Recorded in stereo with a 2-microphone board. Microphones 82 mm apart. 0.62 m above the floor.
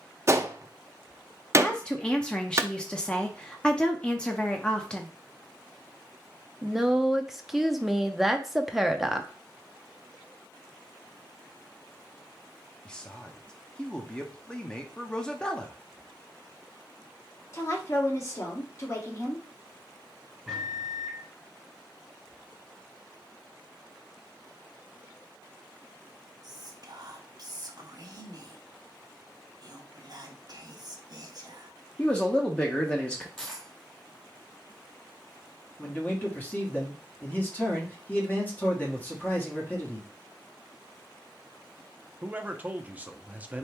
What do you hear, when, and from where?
0.3 s a gunshot: 35° right (ahead or behind), 0.5 m
1.6 s a woman speaking: 10° left (ahead or behind), 0.6 m
6.6 s a woman speaking: 5° right (ahead or behind), 0.5 m
12.8 s a man speaking: 10° left (ahead or behind), 0.7 m
17.5 s a woman speaking: 35° left (ahead or behind), 1.4 m
20.5 s a microwave: 5° right (ahead or behind), 2.5 m
26.4 s whispering: 55° right (ahead or behind), 1.2 m
32.0 s a man speaking: 15° left (ahead or behind), 0.7 m
33.4 s a dropped coin: 5° left (ahead or behind), 1.5 m
35.8 s a man speaking: 20° left (ahead or behind), 1.3 m
42.2 s a man speaking: 20° right (ahead or behind), 0.5 m